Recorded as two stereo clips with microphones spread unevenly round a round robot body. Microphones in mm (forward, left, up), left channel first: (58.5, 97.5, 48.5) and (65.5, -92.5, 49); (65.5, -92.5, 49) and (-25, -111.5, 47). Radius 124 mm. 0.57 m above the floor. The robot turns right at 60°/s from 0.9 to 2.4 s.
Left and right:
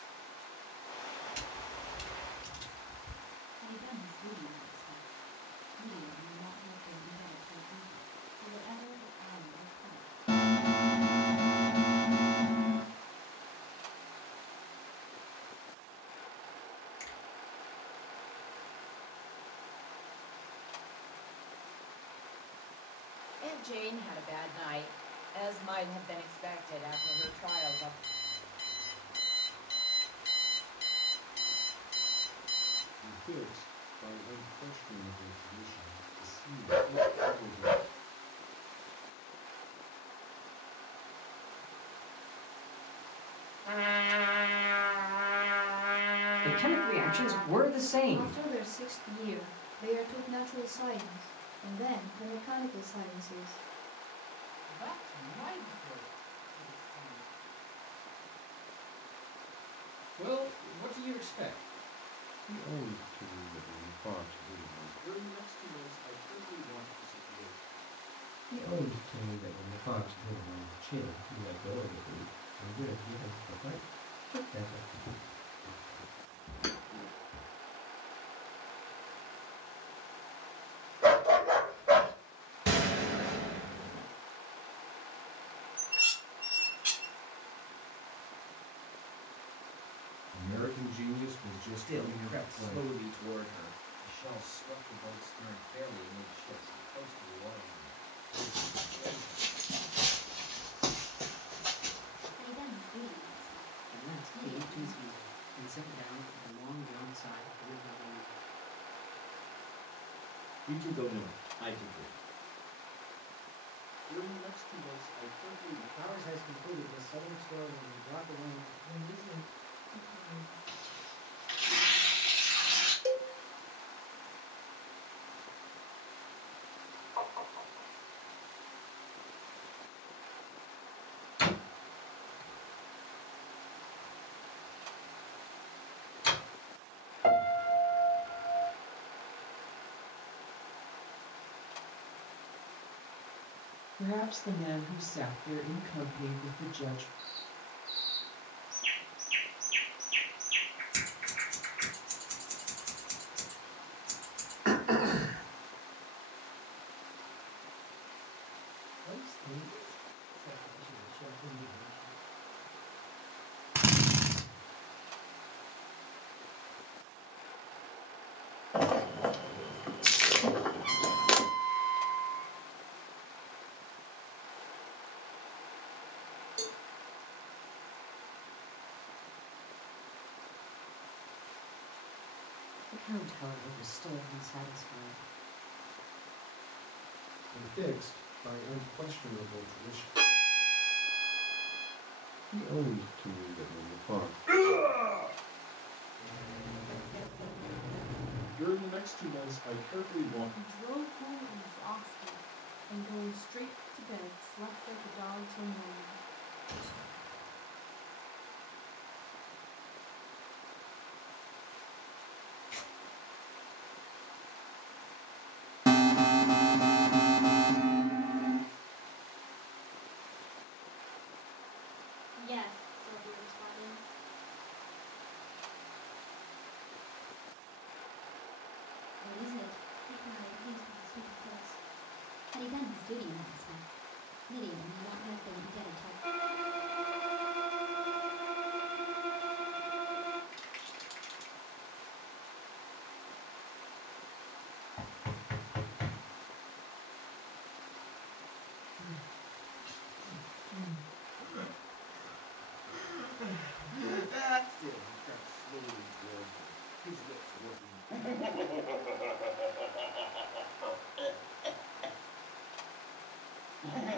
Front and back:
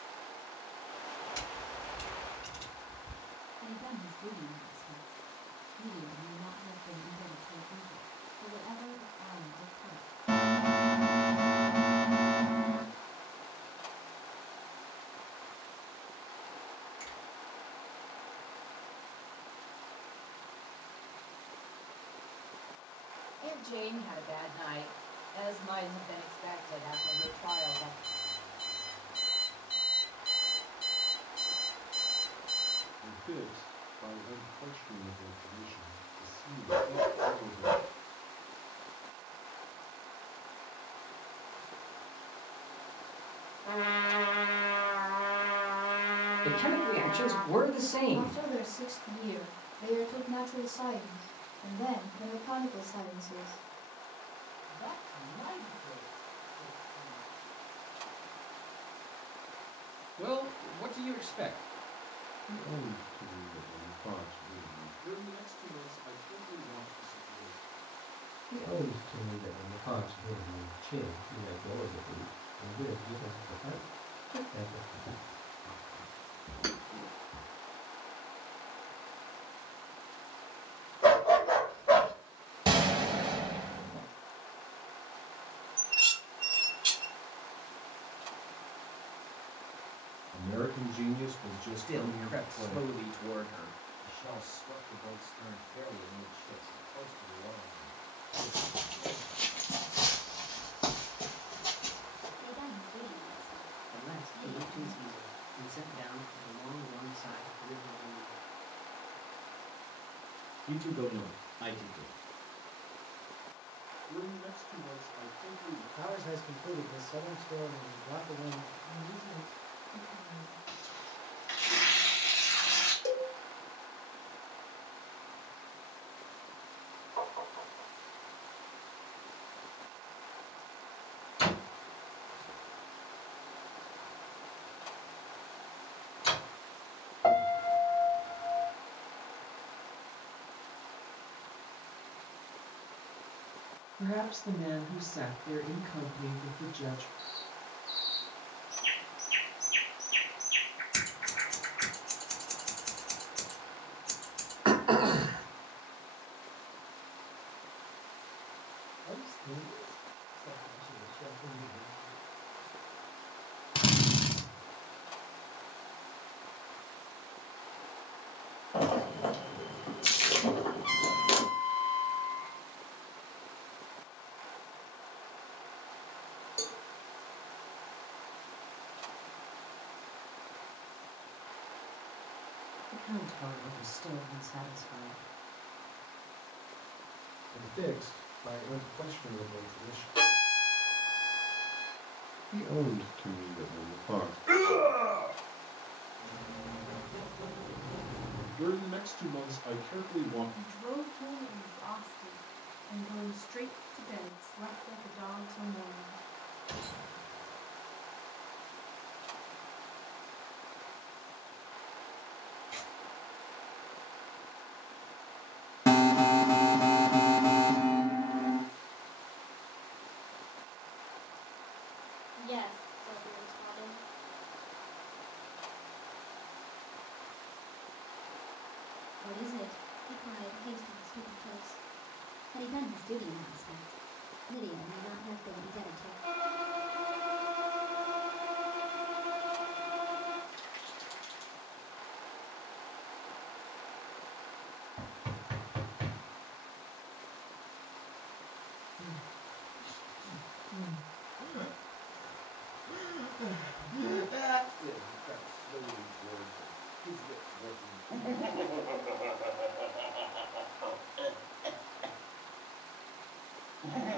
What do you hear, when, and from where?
1.3 s a camera shutter: 40° right, 2.5 m; by 3.2 s 25° left, 2.5 m
3.6 s a woman speaking: 125° right, 1.3 m
10.3 s an alarm: 80° left, 1.2 m
17.0 s a finger snap: 20° left, 1.5 m
23.4 s a woman speaking: straight ahead, 1.5 m
26.9 s an alarm clock: 60° left, 0.8 m
33.0 s a man speaking: 145° left, 0.6 m
36.7 s a dog barking: 25° left, 2.5 m
43.6 s a trumpet: 20° right, 1.5 m
46.4 s a man speaking: 20° right, 1.8 m
48.1 s a woman speaking: 40° right, 1.7 m
54.7 s a woman speaking: straight ahead, 2.5 m
60.2 s a man speaking: 100° right, 0.9 m
62.5 s a man speaking: 15° left, 0.7 m
65.0 s a man speaking: 170° left, 0.8 m
68.5 s a man speaking: 30° left, 2.5 m
74.9 s footsteps: 15° left, 1.5 m; by 77.5 s 160° right, 0.7 m
76.6 s hammering: 160° left, 0.7 m
81.0 s a dog barking: 20° right, 1.5 m
82.7 s a gunshot: 135° right, 0.8 m
85.8 s dishes clattering: 170° right, 0.5 m
90.3 s a man speaking: 120° right, 1.2 m
91.8 s a man speaking: 65° right, 1.1 m
94.0 s a man speaking: 25° left, 2 m
98.3 s running footsteps: 115° right, 1.1 m; by 102.3 s 5° right, 2.5 m
102.4 s a woman speaking: 25° left, 2.5 m
103.9 s a man speaking: 75° left, 1.2 m
110.7 s a man speaking: 170° right, 0.7 m
114.1 s a man speaking: 165° right, 0.9 m
116.0 s a man speaking: 150° right, 0.8 m
118.8 s a woman speaking: 25° right, 2 m
120.7 s tearing paper: 35° right, 1.7 m
123.0 s a cowbell: 20° right, 0.6 m
127.2 s tapping: 15° right, 2 m
131.4 s a door slam: 25° left, 2 m
137.2 s a piano: 35° right, 1.3 m
144.0 s a woman speaking: 65° left, 1.2 m
147.2 s a bird: 45° right, 1.1 m
150.9 s scissors: 75° right, 1.4 m
154.7 s throat clearing: 140° right, 0.6 m
159.0 s a man speaking: 25° right, 2 m
163.8 s a drill: 10° right, 0.5 m
168.7 s a splash: 5° left, 0.7 m
170.8 s a trumpet: 5° right, 1.7 m
176.6 s a cowbell: 50° right, 0.7 m
182.9 s a woman speaking: 170° right, 0.8 m
187.5 s a man speaking: 10° right, 1.9 m
190.2 s a violin: 20° right, 1.1 m
192.5 s a man speaking: 90° right, 0.7 m
194.5 s a scream: 160° right, 1.0 m
196.2 s a squeak: 30° left, 2 m
198.6 s a man speaking: 165° right, 0.9 m
200.6 s a woman speaking: 90° left, 0.6 m
206.7 s a gunshot: 140° right, 0.7 m
212.7 s tearing paper: 140° left, 0.7 m
215.9 s an alarm: 25° right, 1.0 m
222.4 s a woman speaking: 20° right, 1.7 m
229.2 s a woman speaking: 80° right, 1.6 m
232.5 s a woman speaking: 35° right, 1.3 m
236.2 s a violin: 5° right, 1.3 m
240.5 s a rattle: 5° left, 1.5 m
245.0 s knocking: 165° left, 1.0 m
249.0 s crying: 15° right, 2 m
254.7 s a man speaking: 70° left, 1.3 m
258.1 s laughter: 175° right, 0.7 m